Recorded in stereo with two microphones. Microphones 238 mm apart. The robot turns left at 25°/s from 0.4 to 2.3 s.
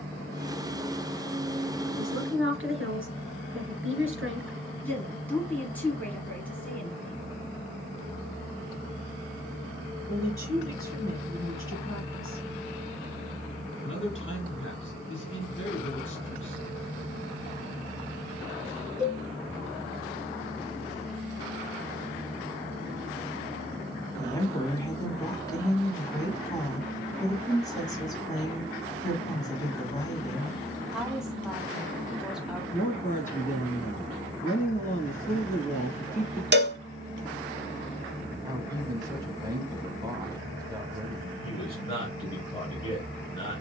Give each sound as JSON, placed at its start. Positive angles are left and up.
{"t": 1.9, "sound": "a woman speaking", "side_deg": -55, "distance_m": 1.9}
{"t": 4.8, "sound": "a woman speaking", "side_deg": 5, "distance_m": 2.0}
{"t": 10.1, "sound": "a woman speaking", "side_deg": 15, "distance_m": 3.0}
{"t": 13.8, "sound": "a man speaking", "side_deg": 55, "distance_m": 3.0}
{"t": 19.0, "sound": "a cowbell", "side_deg": 30, "distance_m": 1.7}
{"t": 24.2, "sound": "a woman speaking", "side_deg": 15, "distance_m": 1.4}
{"t": 30.9, "sound": "a woman speaking", "side_deg": 0, "distance_m": 1.6}
{"t": 32.7, "sound": "a woman speaking", "side_deg": 35, "distance_m": 2.0}
{"t": 36.5, "sound": "a cowbell", "side_deg": -45, "distance_m": 0.7}
{"t": 38.4, "sound": "a man speaking", "side_deg": -15, "distance_m": 1.1}
{"t": 41.4, "sound": "a man speaking", "side_deg": 20, "distance_m": 3.0}